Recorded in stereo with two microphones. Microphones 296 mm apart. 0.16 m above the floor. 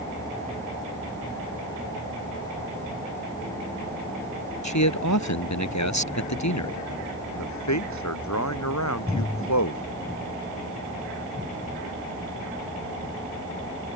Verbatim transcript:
She had often been a guest at the deanery. The fates are drawing around you close.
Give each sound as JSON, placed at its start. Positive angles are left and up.
{"t": 4.6, "sound": "a man speaking", "side_deg": 65}
{"t": 7.4, "sound": "a man speaking", "side_deg": 60}